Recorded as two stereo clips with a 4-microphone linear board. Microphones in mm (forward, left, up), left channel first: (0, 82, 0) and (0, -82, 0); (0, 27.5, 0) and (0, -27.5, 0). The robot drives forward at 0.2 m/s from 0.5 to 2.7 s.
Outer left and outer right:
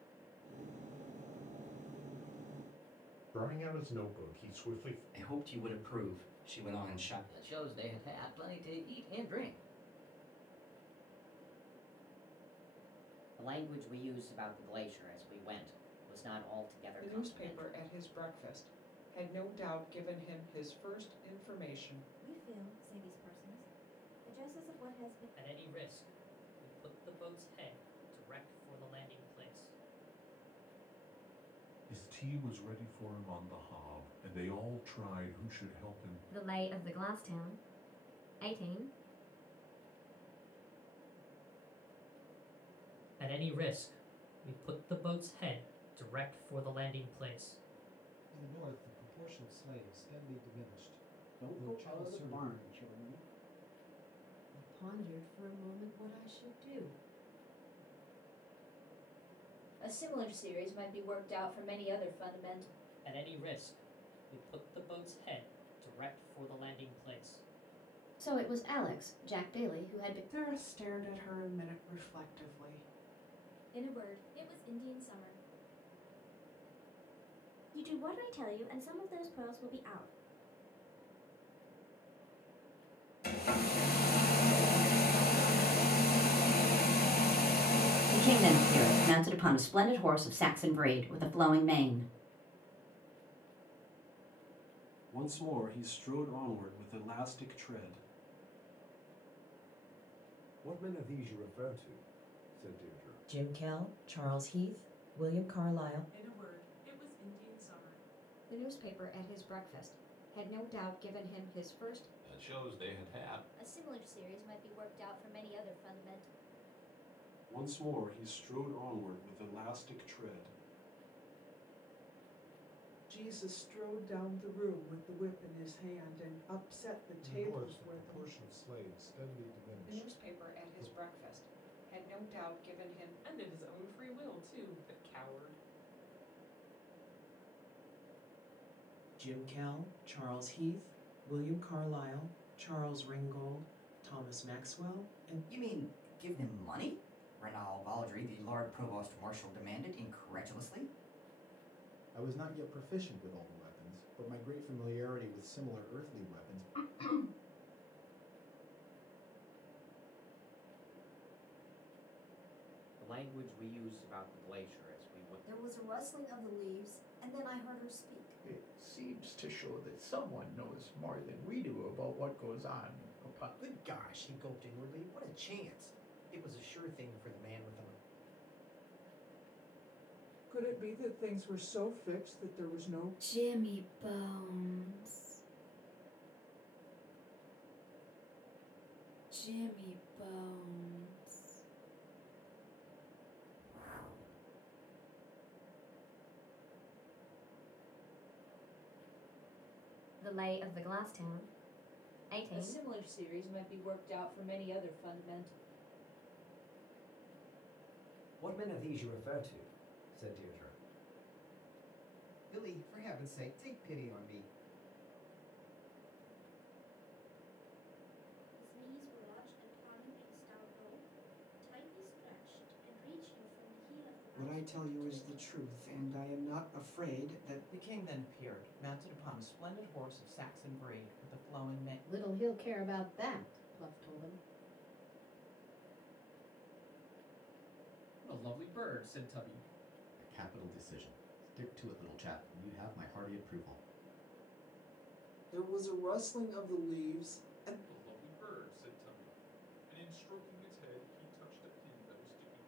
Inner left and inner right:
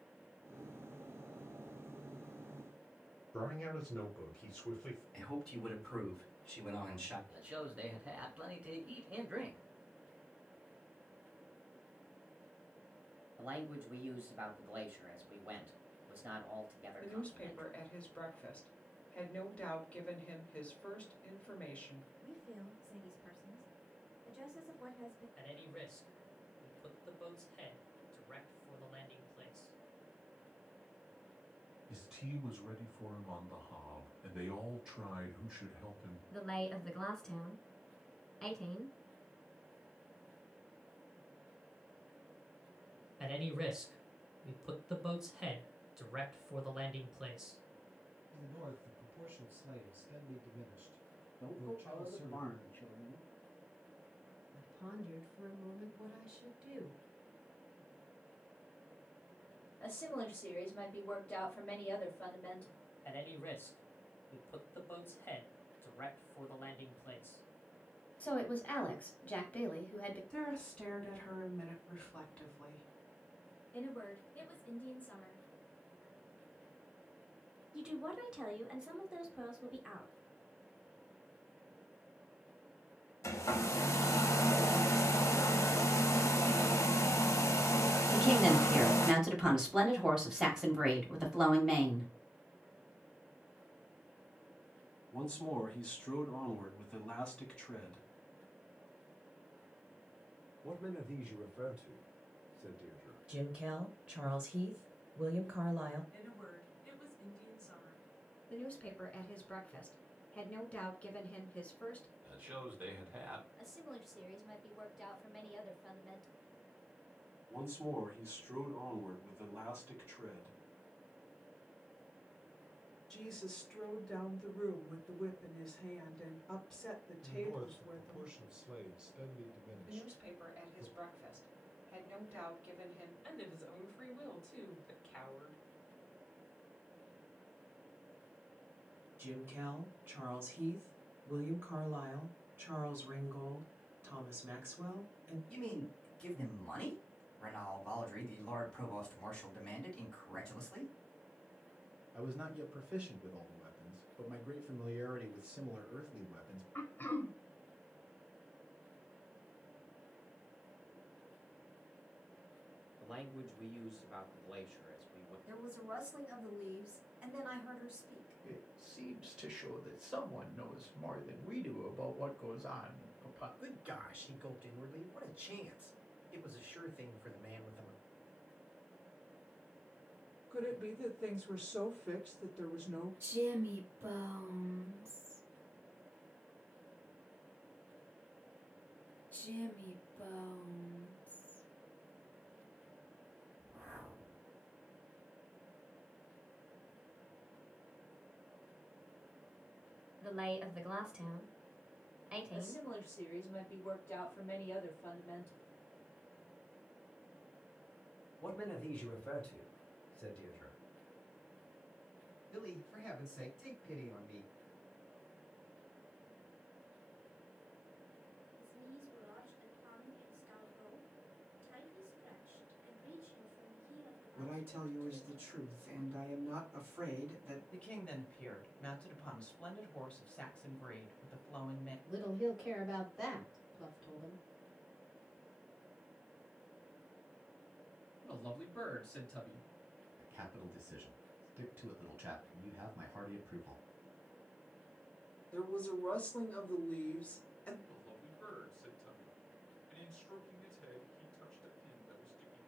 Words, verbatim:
Drawing out his notebook, he swiftly... I hoped you would approve, she went on sharply. That shows they have had plenty to eat and drink. The language we used about the glacier as we went was not altogether The newspaper at his breakfast had no doubt given him his first information. We feel, say these persons, the justice of what has been... At any risk, we put the boat's head direct for the landing place. His tea was ready for him on the hob, and they all tried who should help him. The lay of the Glass Town. eighteen. At any risk, we put the boat's head direct for the landing place. In the north, the proportion of slaves steadily diminished. Don't go out of the barn, children. I pondered for a moment what I should do. A similar series might be worked out for many other fundamental. At any risk, we put the boat's head direct for the landing place. So it was Alex, Jack Daly, who had been... Sarah stared at her a minute reflectively. In a word, it was Indian summer. You do what I tell you, and some of those pearls will be out. The king then appeared, mounted upon a splendid horse of Saxon breed, with a flowing mane. Once more he strode onward with elastic tread. What men are these you refer to? Said Deirdre. Jim Kell, Charles Heath, William Carlyle. In a word, it was Indian summer. The newspaper at his breakfast had no doubt given him his first... That shows they had had. A similar series might be worked out for many other fundamental... Once more he strode onward with elastic tread. Jesus strode down the room with the whip in his hand and upset the tables where the proportion of slaves steadily diminished. The newspaper at his breakfast had no doubt given him... And of his own free will, too, the coward. Jim Kell, Charles Heath, William Carlyle, Charles Ringgold, Thomas Maxwell, and... You mean, give them money? Renal Baldry, the Lord Provost Marshal, demanded incredulously. I was not yet proficient with all the weapons, but my great familiarity with similar earthly weapons... The language we used about the glacier as we went... There was a rustling of the leaves, and then I heard her speak. It seems to show that someone knows more than we do about what goes on upon... Good gosh, he gulped inwardly. What a chance. It was a sure thing for the man with them. Could it be that things were so fixed that there was no... Jimmy Bones. Jimmy Bones. The Lay of the Glass Town. eighteen. A similar series might be worked out for many other fundamental... What men are these you refer to? Said Deirdre. Billy, for heaven's sake, take pity on me. His knees were large and pounding in a stout rope, tightly stretched and reaching from the heel of the... What I tell you is the truth, and I am not afraid that... The king then appeared, mounted upon a splendid horse of Saxon breed, with a flowing mane. Little he'll care about that, Pluff told him. A lovely bird, said Tubby. A capital decision. Stick to it, little chap, and you have my hearty approval. There was a rustling of the leaves, and... A lovely bird, said Tubby. And in stroking its head, he touched a pin that was sticking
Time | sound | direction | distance
3.3 | a man speaking | 15° left (ahead or behind) | 1.0 m
5.1 | a man speaking | 5° left (ahead or behind) | 2.5 m
7.3 | a man speaking | 25° right (ahead or behind) | 1.5 m
13.4 | a man speaking | 40° right (ahead or behind) | 1.4 m
17.0 | a woman speaking | 20° left (ahead or behind) | 1.2 m
22.2 | a woman speaking | 20° right (ahead or behind) | 2.5 m
25.4 | a man speaking | 10° left (ahead or behind) | 1.4 m
31.9 | a man speaking | 10° right (ahead or behind) | 1.4 m
36.3 | a woman speaking | 5° left (ahead or behind) | 0.9 m
43.2 | a man speaking | 10° right (ahead or behind) | 1.0 m
48.3 | a man speaking | 40° right (ahead or behind) | 1.3 m
51.4 | a man speaking | 40° left (ahead or behind) | 1.1 m
54.5 | a woman speaking | 20° right (ahead or behind) | 1.2 m
59.8 | a woman speaking | 25° left (ahead or behind) | 1.3 m
63.0 | a man speaking | 40° left (ahead or behind) | 1.1 m
68.2 | a woman speaking | 30° left (ahead or behind) | 1.1 m
70.3 | a woman speaking | 15° left (ahead or behind) | 2.5 m
73.7 | a woman speaking | 30° left (ahead or behind) | 1.4 m
77.7 | a woman speaking | 15° right (ahead or behind) | 1.0 m
83.2 | a hair dryer | 70° left (ahead or behind) | 0.6 m
88.1 | a woman speaking | 10° right (ahead or behind) | 1.2 m
95.1 | a man speaking | 15° left (ahead or behind) | 1.7 m
100.6 | a man speaking | 15° right (ahead or behind) | 2 m
103.3 | a woman speaking | 20° right (ahead or behind) | 0.9 m
106.1 | a woman speaking | 10° left (ahead or behind) | 3 m
108.5 | a woman speaking | 25° left (ahead or behind) | 1.1 m
112.2 | a man speaking | 30° right (ahead or behind) | 1.4 m
113.6 | a woman speaking | centre (ahead or behind) | 0.9 m
117.5 | a man speaking | 40° right (ahead or behind) | 2 m
123.1 | a woman speaking | 5° left (ahead or behind) | 1.4 m
127.2 | a man speaking | 20° right (ahead or behind) | 1.0 m
129.9 | a woman speaking | 40° right (ahead or behind) | 2.5 m
133.2 | a woman speaking | 10° left (ahead or behind) | 1.6 m
139.2 | a woman speaking | 45° right (ahead or behind) | 2.5 m
145.5 | a man speaking | 10° left (ahead or behind) | 2.5 m
152.1 | a man speaking | 20° right (ahead or behind) | 1.1 m
156.8 | throat clearing | 35° left (ahead or behind) | 0.6 m
163.0 | a man speaking | 10° right (ahead or behind) | 1.3 m
165.5 | a woman speaking | 25° right (ahead or behind) | 1.8 m
168.4 | a man speaking | 20° right (ahead or behind) | 1.4 m
173.6 | a man speaking | 25° right (ahead or behind) | 2.5 m
180.5 | a woman speaking | 20° right (ahead or behind) | 2.5 m
183.2 | a woman speaking | 45° right (ahead or behind) | 1.5 m
189.3 | a woman speaking | 30° left (ahead or behind) | 1.1 m
193.6 | a whoosh | 35° right (ahead or behind) | 3 m
200.2 | a woman speaking | 20° right (ahead or behind) | 0.9 m
202.5 | a woman speaking | 30° left (ahead or behind) | 1.3 m
208.4 | a man speaking | 20° left (ahead or behind) | 2 m
212.5 | a man speaking | 15° right (ahead or behind) | 2.5 m
218.6 | a woman speaking | 40° right (ahead or behind) | 2.5 m
224.3 | a man speaking | 40° right (ahead or behind) | 2 m
227.7 | a woman speaking | 20° left (ahead or behind) | 1.2 m
232.1 | a woman speaking | 10° right (ahead or behind) | 1.3 m
238.2 | a man speaking | 15° left (ahead or behind) | 2.5 m
240.2 | a man speaking | 50° right (ahead or behind) | 1.8 m
245.5 | a woman speaking | 25° left (ahead or behind) | 1.1 m
247.8 | a man speaking | 5° left (ahead or behind) | 2.5 m